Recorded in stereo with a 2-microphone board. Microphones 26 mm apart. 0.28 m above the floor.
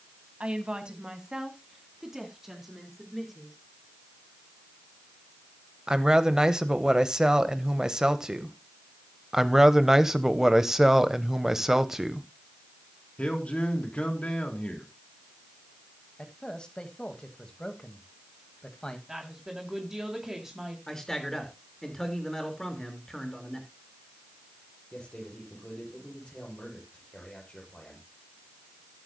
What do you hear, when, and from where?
0.4 s a woman speaking: 45° right (ahead or behind), 1.9 m; by 3.5 s centre (ahead or behind), 4 m
5.9 s a woman speaking: 25° right (ahead or behind), 1.1 m
9.3 s a woman speaking: 15° right (ahead or behind), 1.0 m
13.2 s a man speaking: 60° left (ahead or behind), 3 m
16.2 s a man speaking: 35° left (ahead or behind), 1.4 m
19.1 s a woman speaking: 20° right (ahead or behind), 2.0 m
20.9 s a man speaking: 15° left (ahead or behind), 4 m
24.9 s a man speaking: 50° left (ahead or behind), 6.5 m